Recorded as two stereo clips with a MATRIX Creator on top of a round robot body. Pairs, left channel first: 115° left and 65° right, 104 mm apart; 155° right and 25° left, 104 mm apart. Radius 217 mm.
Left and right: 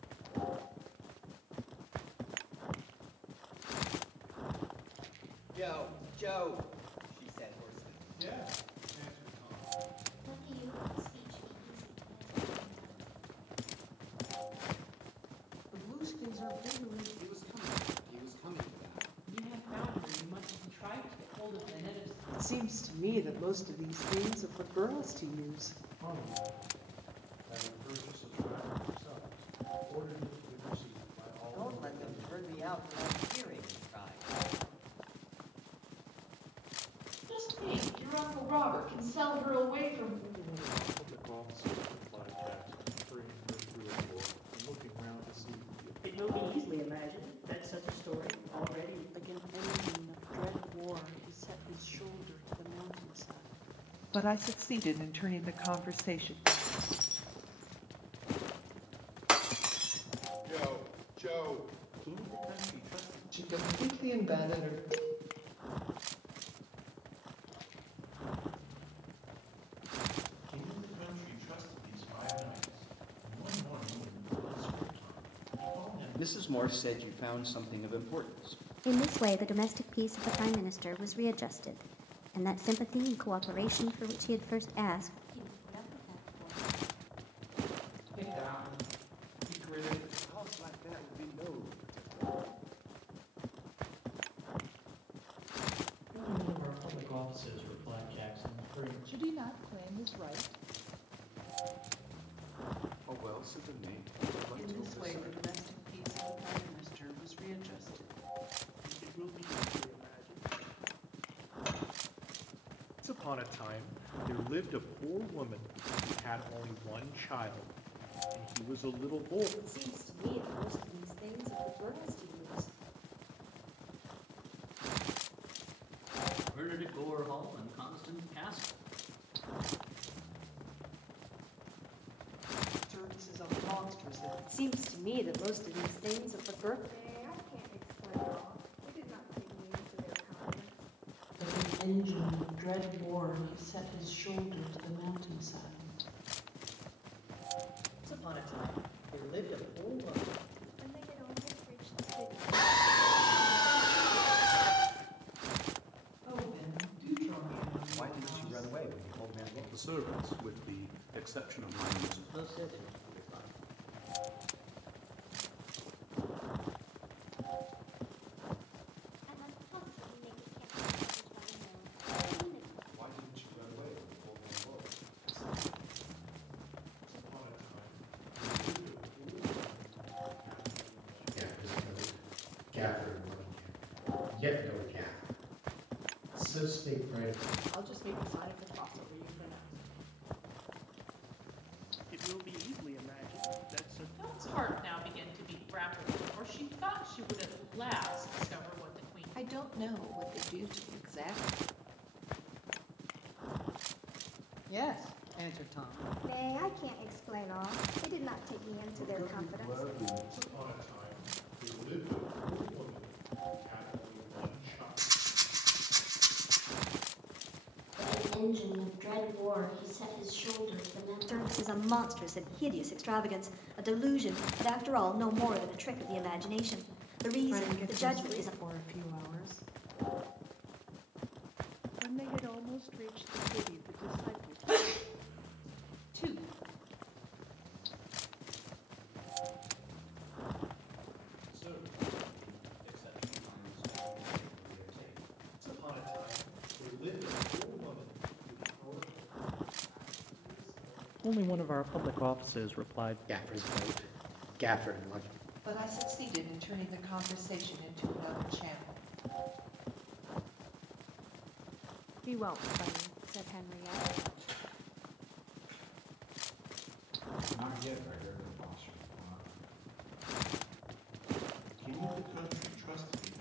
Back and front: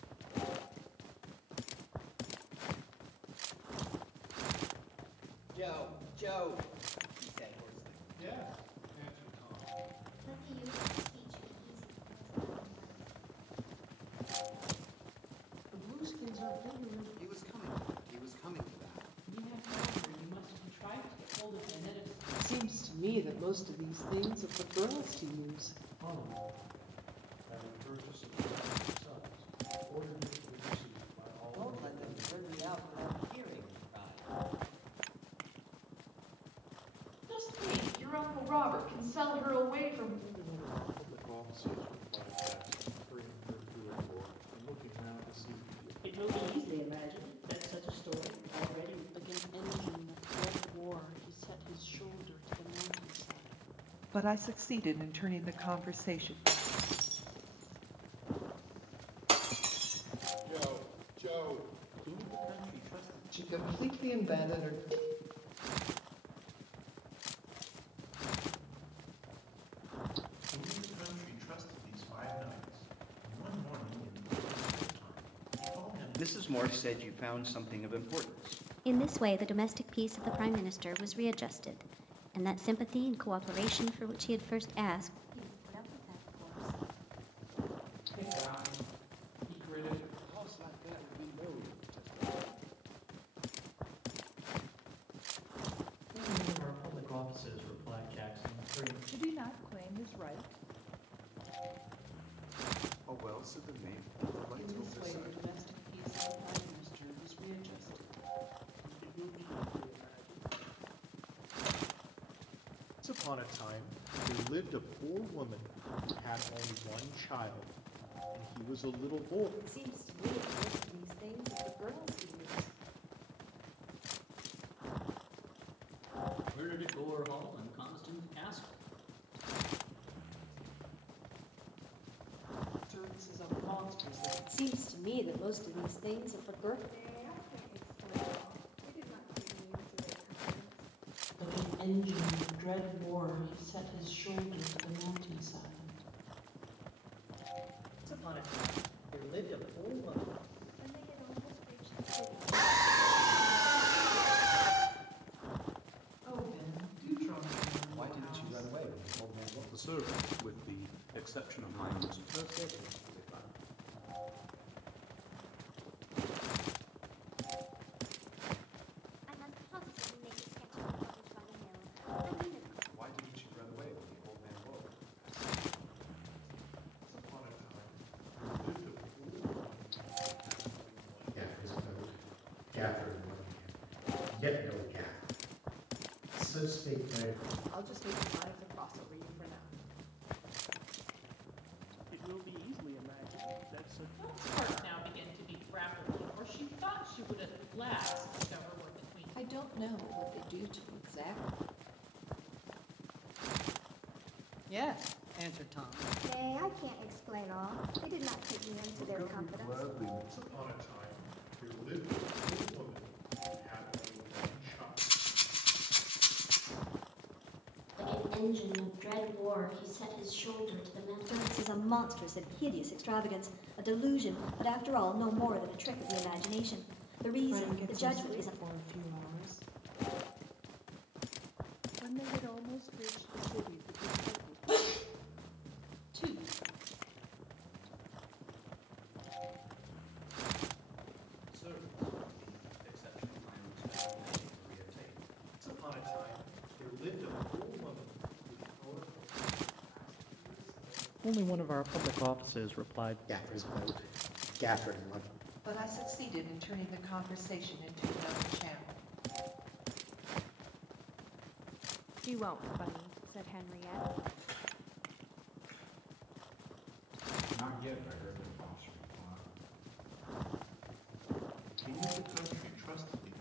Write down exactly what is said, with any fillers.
Joe, Joe, he said hoarsely. Yeah, answered Tom. Let the use of speech be easy. The Blueskins are vigorous. He was coming. He was coming to that. You have found where you must have tried to get hold of Benedict. It seems to me that most of these things are for girls to use. Oh, and the purchase of the themselves. Ordered to be received by all. Don't let them turn me out without hearing, he cried. Just think, your Uncle Robert can sell her away from... The public officer replied back, hurrying her through a door and looking round to see... It will be easily imagined that such a story already... Like an engine of dread war, he set his shoulder to the mountainside. But I succeeded in turning the conversation. Joe, Joe. King of the country trusted. She completely abandoned her... King of the country trusted these five knights. And one morning, in the middle of springtime, he called them... Missus Morse said you found something of importance. In this way, the domestic peace of the Prime Minister was readjusted, and that sympathy and cooperation for which he had first asked... He was put up with that, of course. He frowned. He gritted. A house like that would be known for just a moment. Only one of our public officers, replied Jackson, hurrying. Should he not claim his right? Oh, well, said the mate, your rights will decide. In this way, the domestic peace of the Prime Minister was readjusted. It will be easily imagined. Once upon a time, there lived a poor woman who had only one child, and he was a little boy. It seems to me that most of these things are for girls to use. Bernard de Gore Hall and Coniston Castle. Services are monstrous. It seems to me that most of these things are for girls. Nay, I can't explain all. They did not take me into their confidence. Like an engine of dread war, he set his shoulder to the mountainside. Once upon a time, there lived a poor woman. When they had almost reached the city. Oh, Ben, do draw me a little. Why didn't you run away when he told me? The servants, with the exception of my mistress. No servant, he replied. I must positively make a sketch of the present trouble known. I mean it. Why didn't you run away when the old man woke? asked the king. Once upon a time, there lived a poor woman who had only one. Got this note. Gather money in. Yet no gap. So spake writers. I'll just make the sign of the cross over you for now. It will be easily imagined that such... Dawn's heart now began to beat rapidly, for she thought she would at last discover what the queen... I don't know what they do to me exactly. Yes, answered Tom. With Nay, I can't explain all. They did not take me into their confidence. Once upon a time, there lived a poor woman who had only one child. Like an engine of dread war, he set his shoulder to the mountain. Service is a monstrous and hideous extravagance, a delusion, but after all, no more than a trick of the imagination. The reason, the judgment is a... for a few hours. When they had almost reached the city, the disciples... Two. The servants, with the exception of my mistress, made for Rio Tate. Once upon a time, there lived a poor woman who who asked for this note. Only one of our public officers replied, Gaffer's note. Gaffer money. But I succeeded in turning the conversation into another channel. He won't, Bunny, said Henriette. Not yet, I heard their boss reply. The king of the country trusted these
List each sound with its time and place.
5.5 s a man speaking: 160° right, 3 m; by 8.0 s 165° left, 3.5 m
8.2 s a man speaking: 110° right, 6.5 m
10.2 s a woman speaking: 65° right, 8.5 m
15.7 s a woman speaking: 60° left, 2.5 m
17.2 s a man speaking: 75° right, 2.5 m
19.3 s a woman speaking: 140° right, 3 m
22.3 s a woman speaking: 10° right, 1.4 m
26.0 s a man speaking: 20° right, 5.5 m
31.5 s a man speaking: 30° left, 2.5 m
37.3 s a woman speaking: 55° right, 6 m
40.2 s a man speaking: 170° left, 2.5 m
46.0 s a man speaking: 10° right, 4 m
49.1 s a woman speaking: 125° right, 1.4 m
54.1 s a woman speaking: 65° left, 0.8 m
56.5 s breaking glass: 15° left, 1.0 m
60.5 s a man speaking: 15° left, 3 m
61.9 s a man speaking: 15° right, 2 m
63.3 s a woman speaking: 115° right, 3 m
64.9 s a cowbell: 5° right, 2.5 m
70.4 s a man speaking: 75° right, 7.5 m
76.2 s a man speaking: 130° left, 1.5 m
78.8 s a woman speaking: 100° left, 0.9 m
85.3 s a woman speaking: 75° left, 2 m
88.1 s a woman speaking: 105° right, 5 m
90.2 s a man speaking: 45° left, 2 m
96.1 s a man speaking: 80° right, 5.5 m
99.0 s a woman speaking: 90° right, 1.0 m
103.1 s a man speaking: 35° right, 2.0 m
104.5 s a woman speaking: 20° left, 4 m
109.0 s a man speaking: 165° right, 4.5 m
110.5 s a clunk: 15° left, 3.5 m
113.0 s a man speaking: 175° left, 1.3 m
119.6 s a woman speaking: 50° right, 2.5 m
126.5 s a man speaking: 145° right, 4 m
132.9 s a woman speaking: 160° right, 3.5 m
134.4 s a woman speaking: 170° right, 1.7 m
136.9 s a woman speaking: 150° right, 2.5 m
141.4 s a woman speaking: 160° left, 3.5 m
148.1 s a man speaking: 160° left, 3 m
150.8 s a woman speaking: 155° right, 3 m
152.5 s a scream: 70° left, 2 m
156.2 s a woman speaking: 75° right, 7 m
157.9 s a man speaking: 45° left, 2.5 m
159.7 s a man speaking: 115° right, 1.5 m
162.3 s a man speaking: 105° right, 1.8 m
169.3 s a woman speaking: 105° left, 1.8 m
172.9 s a man speaking: 75° right, 3.5 m
177.1 s a man speaking: 90° right, 5.5 m
181.3 s a man speaking: 95° right, 8.5 m
187.7 s a woman speaking: 35° right, 2.5 m
192.1 s a man speaking: 35° left, 1.5 m
194.2 s a woman speaking: 160° right, 4.5 m
199.3 s a woman speaking: 150° right, 2 m
204.7 s a man speaking: 110° left, 1.4 m
206.2 s a woman speaking: 65° left, 1.9 m
208.9 s a man speaking: 140° left, 3 m
210.3 s a man speaking: 70° right, 9 m
215.0 s a rattle: 125° right, 0.8 m
218.0 s a woman speaking: 115° right, 7.5 m
221.3 s a woman speaking: 155° right, 2 m
227.5 s a woman speaking: 40° left, 1.7 m
232.0 s a woman speaking: 140° right, 1.3 m
234.7 s a sneeze: 140° right, 1.7 m
236.1 s a woman speaking: 45° left, 2 m
241.5 s a man speaking: 65° right, 8 m
245.6 s a man speaking: 65° right, 5.5 m
248.8 s a man speaking: 110° right, 7.5 m
251.2 s a man speaking: 155° left, 0.8 m
253.3 s a man speaking: 140° right, 1.5 m
255.7 s a woman speaking: 110° right, 3 m
262.3 s a woman speaking: 145° left, 0.9 m
264.4 s crushing: 95° right, 5 m
267.5 s a man speaking: 95° right, 6.5 m
271.7 s a man speaking: 50° right, 5 m